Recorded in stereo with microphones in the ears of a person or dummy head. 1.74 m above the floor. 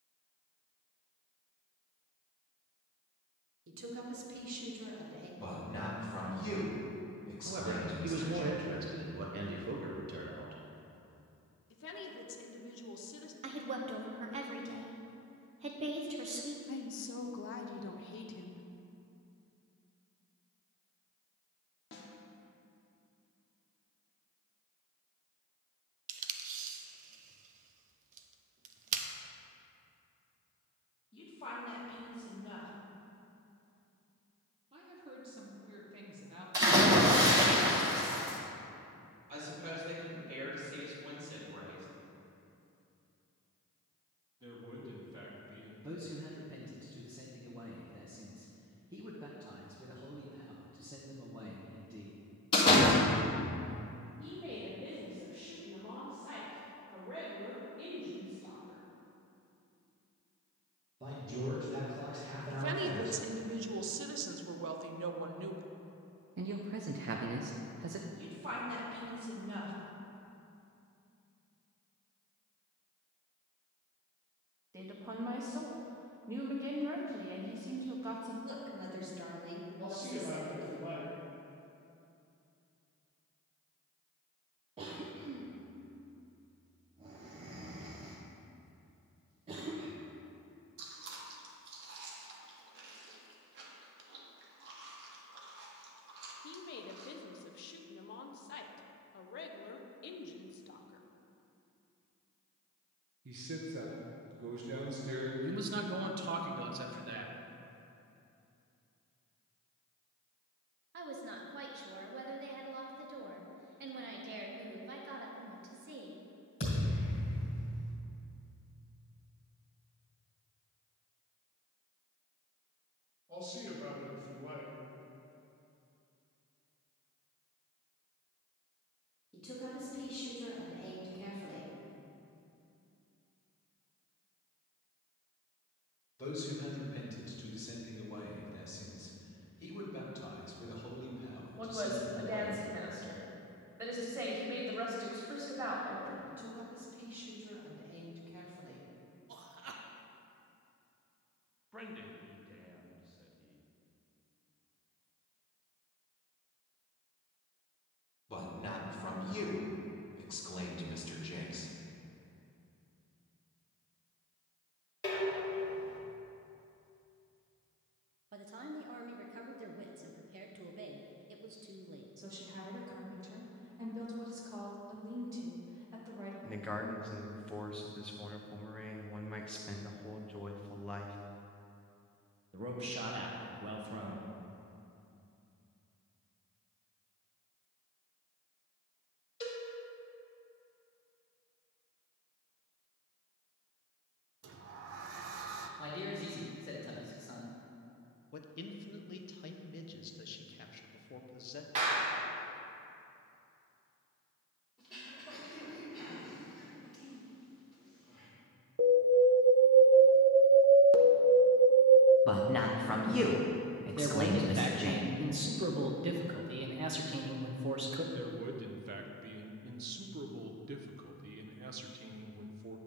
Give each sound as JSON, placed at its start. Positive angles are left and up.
{"t": 3.7, "sound": "a woman speaking", "side_deg": -80, "distance_m": 1.5}
{"t": 5.4, "sound": "a man speaking", "side_deg": 10, "distance_m": 3.0}
{"t": 7.5, "sound": "a man speaking", "side_deg": -55, "distance_m": 0.7}
{"t": 11.7, "sound": "a woman speaking", "side_deg": 70, "distance_m": 1.0}
{"t": 13.4, "sound": "a woman speaking", "side_deg": -35, "distance_m": 0.8}
{"t": 16.7, "sound": "a woman speaking", "side_deg": 55, "distance_m": 0.8}
{"t": 21.9, "sound": "a snare drum", "side_deg": 65, "distance_m": 1.4}
{"t": 26.1, "sound": "tape being pulled", "side_deg": -45, "distance_m": 0.6}
{"t": 31.1, "sound": "a woman speaking", "side_deg": 25, "distance_m": 1.8}
{"t": 34.7, "sound": "a woman speaking", "side_deg": -35, "distance_m": 1.3}
{"t": 36.5, "sound": "a splash", "side_deg": -15, "distance_m": 1.1}
{"t": 39.3, "sound": "a woman speaking", "side_deg": -40, "distance_m": 3.0}
{"t": 44.4, "sound": "a man speaking", "side_deg": -25, "distance_m": 3.0}
{"t": 45.8, "sound": "a man speaking", "side_deg": -20, "distance_m": 0.9}
{"t": 52.5, "sound": "a door slam", "side_deg": 25, "distance_m": 1.6}
{"t": 54.2, "sound": "a woman speaking", "side_deg": -10, "distance_m": 2.5}
{"t": 61.0, "sound": "a man speaking", "side_deg": -25, "distance_m": 2.0}
{"t": 62.5, "sound": "a woman speaking", "side_deg": -80, "distance_m": 0.8}
{"t": 66.4, "sound": "a man speaking", "side_deg": -50, "distance_m": 0.5}
{"t": 68.2, "sound": "a woman speaking", "side_deg": -35, "distance_m": 3.0}
{"t": 74.7, "sound": "a woman speaking", "side_deg": -15, "distance_m": 1.2}
{"t": 78.4, "sound": "a woman speaking", "side_deg": -30, "distance_m": 3.0}
{"t": 79.8, "sound": "a man speaking", "side_deg": -40, "distance_m": 3.0}
{"t": 84.8, "sound": "a cough", "side_deg": -35, "distance_m": 0.8}
{"t": 90.8, "sound": "chewing", "side_deg": -65, "distance_m": 1.3}
{"t": 96.4, "sound": "a woman speaking", "side_deg": 55, "distance_m": 0.8}
{"t": 103.2, "sound": "a man speaking", "side_deg": -50, "distance_m": 0.9}
{"t": 105.4, "sound": "a man speaking", "side_deg": -55, "distance_m": 1.0}
{"t": 110.9, "sound": "a woman speaking", "side_deg": -50, "distance_m": 1.1}
{"t": 116.6, "sound": "a thud", "side_deg": 30, "distance_m": 2.0}
{"t": 123.3, "sound": "a man speaking", "side_deg": -20, "distance_m": 3.0}
{"t": 129.3, "sound": "a woman speaking", "side_deg": 0, "distance_m": 2.5}
{"t": 136.2, "sound": "a man speaking", "side_deg": 15, "distance_m": 2.5}
{"t": 141.6, "sound": "a woman speaking", "side_deg": -15, "distance_m": 1.7}
{"t": 146.2, "sound": "a woman speaking", "side_deg": -15, "distance_m": 2.5}
{"t": 149.3, "sound": "a man speaking", "side_deg": -75, "distance_m": 0.6}
{"t": 151.7, "sound": "a man speaking", "side_deg": 0, "distance_m": 1.1}
{"t": 158.3, "sound": "a man speaking", "side_deg": 25, "distance_m": 1.9}
{"t": 165.0, "sound": "dishes clattering", "side_deg": 15, "distance_m": 2.5}
{"t": 168.3, "sound": "a woman speaking", "side_deg": -35, "distance_m": 0.7}
{"t": 172.2, "sound": "a woman speaking", "side_deg": -25, "distance_m": 2.0}
{"t": 176.4, "sound": "a man speaking", "side_deg": 5, "distance_m": 0.8}
{"t": 182.5, "sound": "a man speaking", "side_deg": -30, "distance_m": 0.9}
{"t": 189.4, "sound": "a cowbell", "side_deg": 25, "distance_m": 2.0}
{"t": 194.4, "sound": "a sliding door", "side_deg": -60, "distance_m": 0.6}
{"t": 195.8, "sound": "a man speaking", "side_deg": 25, "distance_m": 1.4}
{"t": 198.3, "sound": "a man speaking", "side_deg": 50, "distance_m": 0.9}
{"t": 201.8, "sound": "a clap", "side_deg": -40, "distance_m": 1.0}
{"t": 204.8, "sound": "throat clearing", "side_deg": 0, "distance_m": 3.0}
{"t": 208.8, "sound": "an alarm", "side_deg": -70, "distance_m": 0.8}
{"t": 212.2, "sound": "a man speaking", "side_deg": 0, "distance_m": 0.7}
{"t": 214.0, "sound": "a man speaking", "side_deg": -30, "distance_m": 0.8}
{"t": 218.1, "sound": "a man speaking", "side_deg": -50, "distance_m": 0.8}